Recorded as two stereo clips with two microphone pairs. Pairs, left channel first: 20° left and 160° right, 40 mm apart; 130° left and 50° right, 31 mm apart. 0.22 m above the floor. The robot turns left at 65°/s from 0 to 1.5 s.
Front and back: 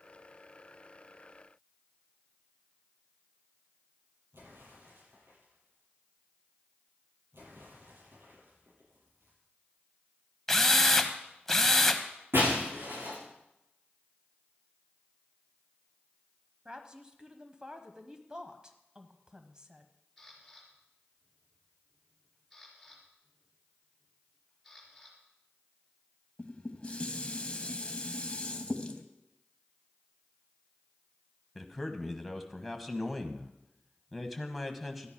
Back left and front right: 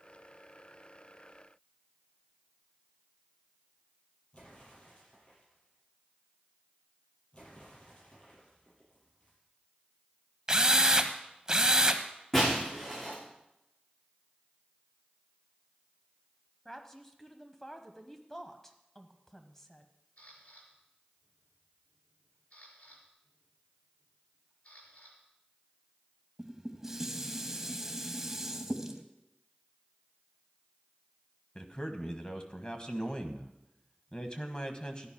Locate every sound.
4.3 s an explosion: straight behind, 7 m
10.5 s a drill: 50° right, 1.0 m
12.3 s breaking glass: 160° right, 9 m
16.6 s a woman speaking: 175° right, 1.2 m
20.2 s a camera shutter: 110° left, 4.5 m
26.4 s dishes clattering: 10° left, 1.0 m
31.6 s a man speaking: 115° left, 1.2 m